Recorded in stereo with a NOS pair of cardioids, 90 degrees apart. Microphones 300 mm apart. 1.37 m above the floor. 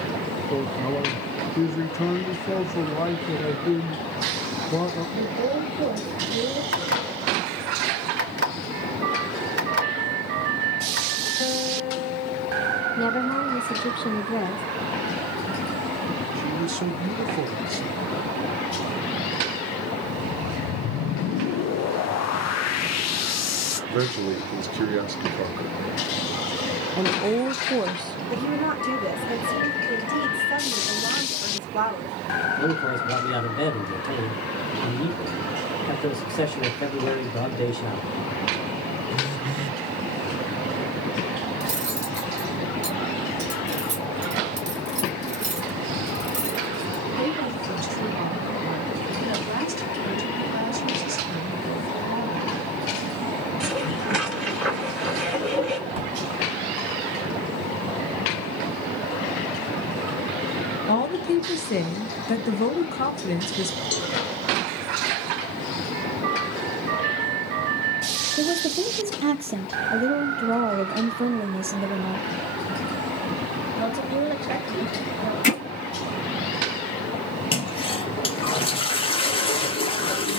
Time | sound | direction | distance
0.5 | a man speaking | 10° left | 0.6 m
5.2 | a woman speaking | 50° right | 1.2 m
6.7 | an alarm clock | 40° right | 3 m
11.4 | a guitar | 55° left | 1.8 m
13.0 | a woman speaking | 15° left | 1.3 m
16.4 | a man speaking | 50° right | 0.9 m
20.0 | a whoosh | 70° left | 0.6 m
23.9 | a man speaking | 55° right | 0.9 m
27.0 | a woman speaking | 15° right | 0.8 m
28.3 | a woman speaking | 25° right | 1.6 m
32.6 | a man speaking | 15° left | 2.5 m
39.1 | a phone buzzing | 20° left | 1.1 m
41.6 | cutlery clinking | 25° right | 2.5 m
47.2 | a woman speaking | 35° right | 3 m
53.6 | dishes clattering | straight ahead | 3.5 m
55.9 | a drawer | 20° right | 3.5 m
60.9 | a woman speaking | 35° left | 1.0 m
63.9 | a cowbell | 40° left | 0.8 m
68.4 | a woman speaking | 20° right | 1.1 m
73.8 | a woman speaking | 35° right | 2.0 m
75.4 | hammering | 25° left | 2 m
77.5 | a toilet flushing | 20° left | 1.0 m